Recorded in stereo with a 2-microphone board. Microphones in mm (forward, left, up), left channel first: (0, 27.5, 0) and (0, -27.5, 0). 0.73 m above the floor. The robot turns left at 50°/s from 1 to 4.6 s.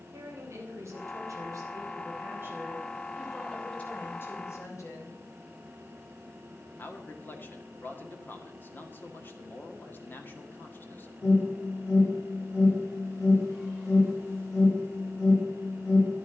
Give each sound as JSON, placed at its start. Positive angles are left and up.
{"t": 0.1, "sound": "a woman speaking", "azimuth_deg": -65, "distance_m": 4.0}
{"t": 6.8, "sound": "a man speaking", "side_deg": 35, "distance_m": 1.8}
{"t": 11.2, "sound": "an alarm", "side_deg": 50, "distance_m": 8.0}